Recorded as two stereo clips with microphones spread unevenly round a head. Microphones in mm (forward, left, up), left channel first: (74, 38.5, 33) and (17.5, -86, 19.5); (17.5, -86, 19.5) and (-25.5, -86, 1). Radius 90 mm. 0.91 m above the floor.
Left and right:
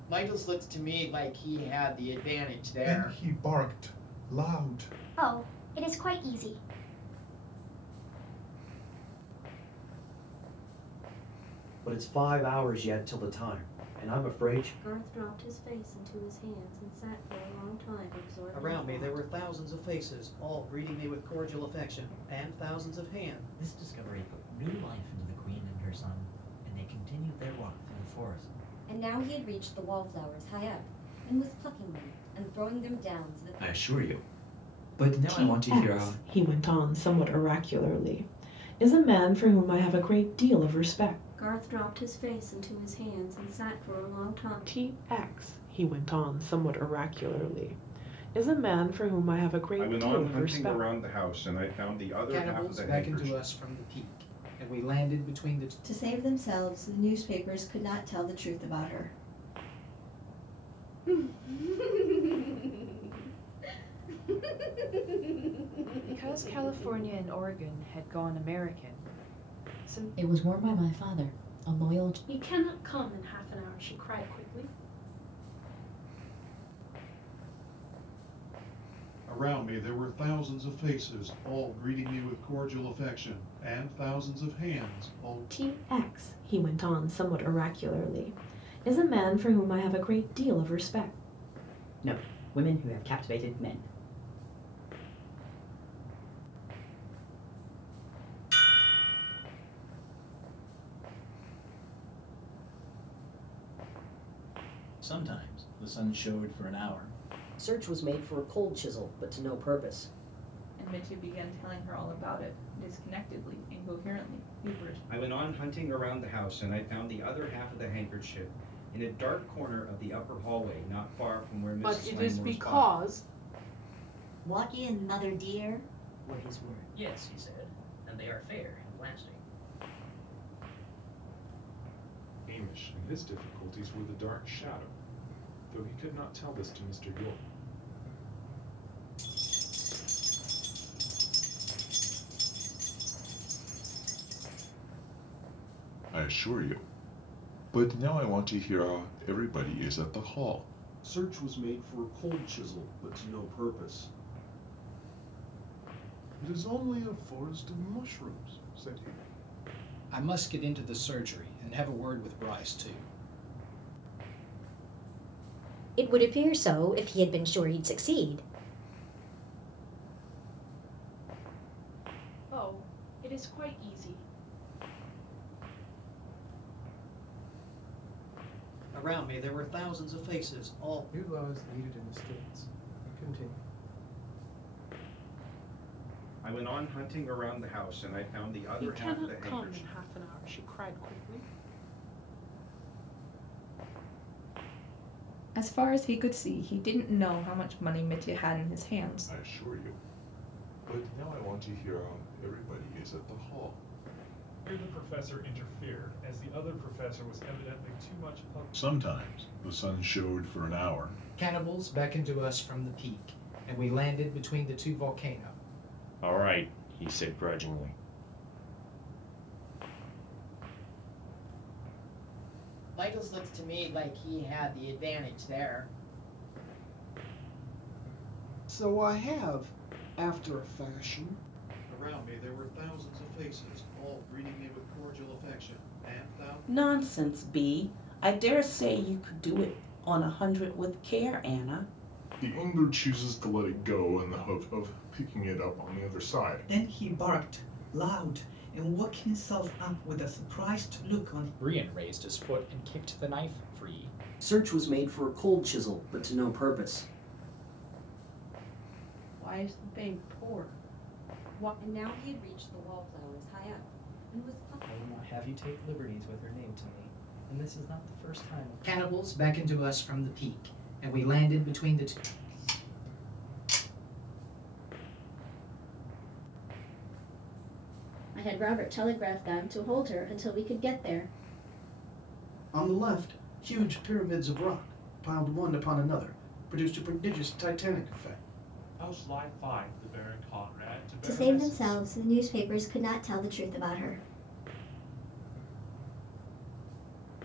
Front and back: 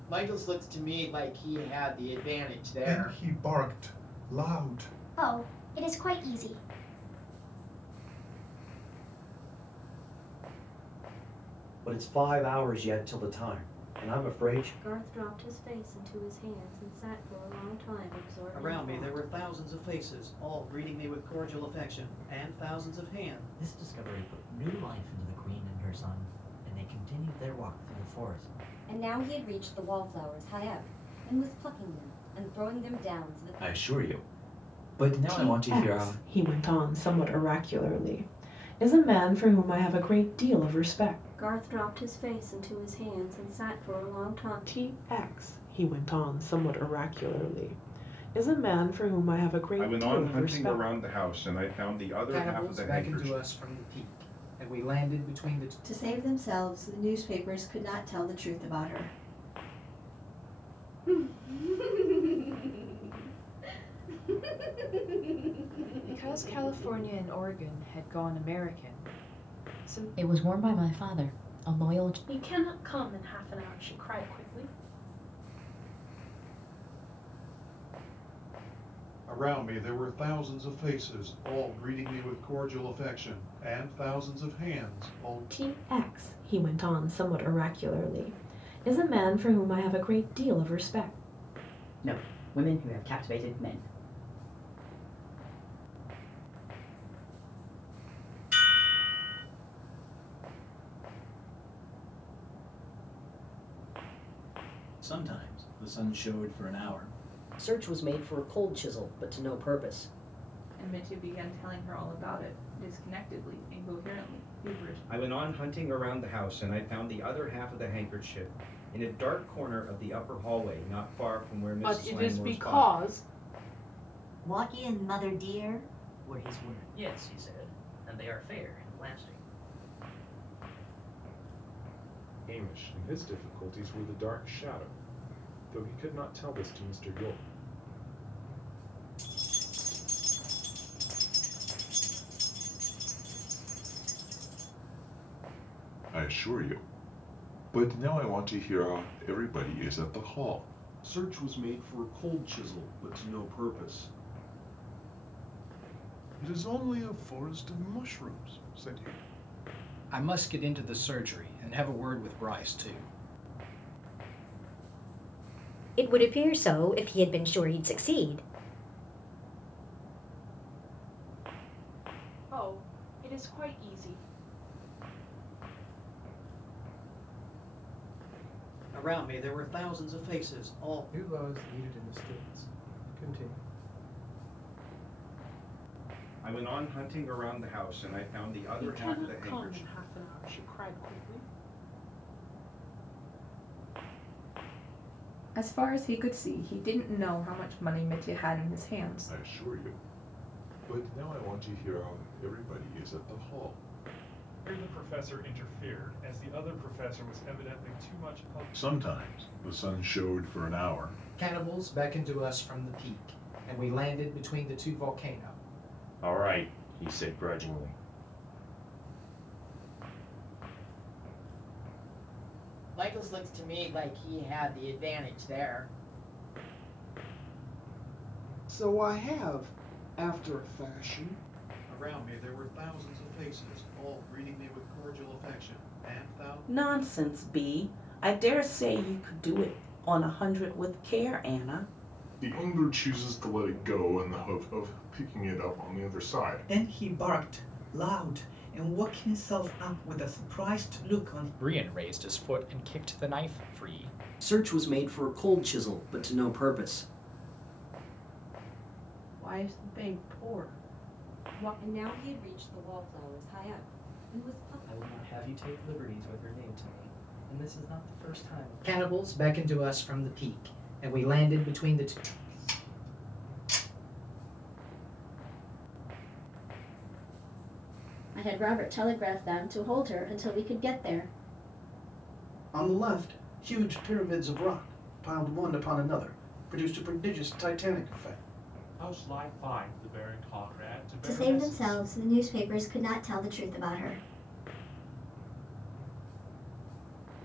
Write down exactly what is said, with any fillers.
Michaels looks to me like he had the advantage there. And he barked loud. Oh, it is quite easy. But it's five hours yet till the time, and I'm afraid... Garth dropped his face into his hands and sat for a long time absorbing. Around me there were thousands of faces, all greeting me with cordial affection, and thousands of hands. This discovery put new life into the Queen and her son, and they continued their walk through the forest. And now he had reached the wallflowers high up, and was plucking them and throwing them down to the... I assure you. But now I want to hear how... he went on somewhat oracularly, is a man for whom I have a great deal of respect. Garth dropped his face into his hands and sat for a long time. T X, he went on somewhat oracularly, is a man for whom I have a great deal of respect. I went on hunting around the house, and I found the other half of the beckoned to us from the peak, and we landed between the... To save themselves, the newspapers could not tell the truth about her. Because California and Oregon had gone American, so it was worn by my father, a loyal... You cannot come in half an hour, she cried quickly. Around me there were thousands of faces, all greeting me with cordial affection, and thousands of hands, all... T X, he went on somewhat oracularly, is a man for whom I have a great deal of respect. No, women who have captivated men. Sometimes the sun showed for an hour. Search was made for a cold chisel, but to no purpose. And Mitya began telling her all about it, disconnectedly, incoherently, Hubert. I went on hunting around the house, and I found the other half of the handkerchief in a dark corner of the upper hallway, not far from where Missus But it is because... Walk in, mother dear, were his words. Yes, he said, and they are fair and lasting. Hamish and his difficulties were the dark shadow, though he could not tell this to Mister York. I assure you. But now I want to hear how everybody is at the hall. Search was made for a cold chisel, but to no purpose. It is only a forest of mushrooms, said he. I must get into the surgery and have a word with Bryce, too. It would appear so if he had been sure he'd succeed. Oh, it is quite easy. Around me there were thousands of faces, all... New laws needed in the States. Continue. I went on hunting around the house, and I found the other half of the handkerchief. You cannot come in half an hour, she cried quickly. As far as he could see, he didn't know how much money Mitya had in his hands. I assure you. But now I want to hear how everybody is at the hall. Here the professor interfered, as the other professor was evidently too much of... Sometimes the sun showed for an hour. Cannibals beckoned to us from the peak, and we landed between the two volcanoes. All right, he said grudgingly. Michaels looks to me like he had the advantage there. So I have, after a fashion. Around me there were thousands of faces, all greeting me with cordial affection, and thousands... Nonsense, B. I dare say you could do it on a hundred with care, Anna. The angler chooses to let it go in the hope of picking it up on the other side. Then he barked loud and woke himself up with a surprised look on... Brian raised his foot and kicked the knife free. Search was made for a cold chisel, but to no purpose. Why is the babe poor? What? And now he had reached the wallflowers high up, and was plucking... I will not have you take liberties with her name to me, and this is not the first time... Cannibals beckoned to us from the peak, and we landed between the two... I had Robert telegraph them to hold her until we could get there. On the left, huge pyramids of rock, piled one upon another, produced a prodigious titanic effect. How shall I find the Baron Conrad to bear... To save themselves, the newspapers could not tell the truth about her.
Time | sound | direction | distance
0.1 | a woman speaking | 60° left | 0.9 m
2.8 | a man speaking | 130° left | 1.2 m
5.2 | a woman speaking | 15° right | 0.8 m
11.8 | a man speaking | 125° left | 1.2 m
14.8 | a woman speaking | 130° left | 1.1 m
18.5 | a man speaking | 5° left | 0.8 m
23.6 | a man speaking | 90° left | 1.8 m
28.9 | a woman speaking | 65° left | 1.4 m
33.6 | a man speaking | 75° left | 1.0 m
35.3 | a woman speaking | 35° left | 0.9 m
41.4 | a woman speaking | 75° left | 1.2 m
44.7 | a woman speaking | 45° right | 0.6 m
49.8 | a man speaking | straight behind | 0.8 m
52.3 | a man speaking | 80° left | 1.2 m
55.8 | a woman speaking | 95° left | 0.7 m
61.1 | laughter | 75° left | 1.3 m
66.1 | a woman speaking | 45° right | 0.6 m
70.2 | a woman speaking | 135° right | 0.5 m
72.3 | a woman speaking | 70° left | 1.7 m
79.3 | a man speaking | 110° left | 1.4 m
85.5 | a woman speaking | 155° left | 0.6 m
92.0 | a man speaking | 25° left | 0.7 m
98.5 | a chime | 90° left | 1.1 m
105.0 | a man speaking | 15° left | 1.0 m
107.6 | a man speaking | 75° right | 0.6 m
110.8 | a woman speaking | 85° left | 0.7 m
115.1 | a man speaking | 90° left | 1.9 m
121.8 | a woman speaking | 60° right | 0.5 m
124.4 | a man speaking | 90° left | 2 m
127.0 | a man speaking | 85° left | 1.7 m
132.5 | a man speaking | 75° left | 1.6 m
139.2 | keys jangling | 90° left | 1.8 m
146.1 | a man speaking | 60° left | 0.5 m
151.0 | a man speaking | 170° right | 0.8 m
156.4 | a man speaking | 110° right | 0.6 m
160.1 | a man speaking | 155° right | 0.6 m
166.0 | a woman speaking | 65° right | 0.6 m
172.5 | a woman speaking | 105° left | 1.1 m
178.9 | a man speaking | 75° left | 0.8 m
181.1 | a man speaking | 140° left | 0.7 m
186.4 | a man speaking | 155° left | 1.0 m
188.8 | a woman speaking | 30° right | 0.5 m
195.6 | a woman speaking | 50° left | 0.5 m
199.3 | a man speaking | 65° left | 1.5 m
204.6 | a man speaking | 125° left | 1.3 m
208.7 | a man speaking | 70° left | 0.8 m
211.4 | a man speaking | 30° left | 0.9 m
216.2 | a man speaking | 40° left | 0.5 m
222.9 | a woman speaking | 95° left | 1.1 m
228.7 | a woman speaking | 85° left | 0.8 m
231.9 | a man speaking | 35° left | 1.8 m
236.7 | a woman speaking | 50° left | 0.8 m
242.4 | a man speaking | 110° left | 1.0 m
246.7 | a man speaking | 30° left | 1.8 m
251.6 | a man speaking | 145° right | 0.5 m
254.4 | a man speaking | 145° right | 1.0 m
259.4 | a woman speaking | 70° left | 1.3 m
261.8 | a woman speaking | 150° left | 1.2 m
264.9 | a man speaking | 25° left | 1.0 m
268.8 | a man speaking | 70° left | 1.4 m
272.2 | a camera shutter | 40° left | 1.2 m
278.4 | a woman speaking | 165° left | 0.9 m
282.7 | a man speaking | 115° left | 1.4 m
289.0 | a man speaking | 40° left | 1.5 m
291.2 | a woman speaking | 35° left | 1.7 m